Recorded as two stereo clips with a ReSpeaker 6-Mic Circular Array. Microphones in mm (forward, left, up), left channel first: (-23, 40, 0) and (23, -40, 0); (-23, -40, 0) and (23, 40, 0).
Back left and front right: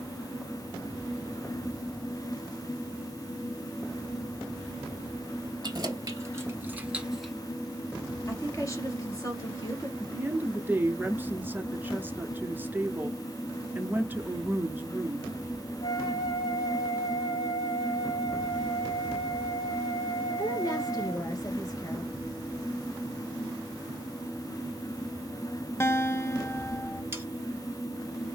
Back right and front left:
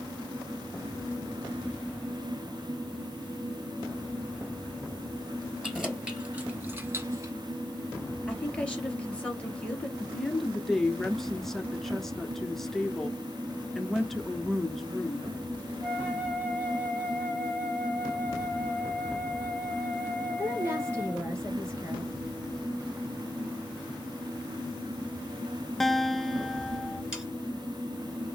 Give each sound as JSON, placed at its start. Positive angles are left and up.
{"t": 5.6, "sound": "keys jangling", "azimuth_deg": -25, "distance_m": 1.7}
{"t": 8.3, "sound": "a woman speaking", "azimuth_deg": 165, "distance_m": 2.5}
{"t": 10.0, "sound": "a woman speaking", "azimuth_deg": -40, "distance_m": 1.1}
{"t": 15.8, "sound": "a flute", "azimuth_deg": 165, "distance_m": 2.0}
{"t": 20.3, "sound": "a woman speaking", "azimuth_deg": 100, "distance_m": 1.3}
{"t": 25.8, "sound": "a guitar", "azimuth_deg": 155, "distance_m": 0.5}
{"t": 27.1, "sound": "sawing", "azimuth_deg": -20, "distance_m": 1.9}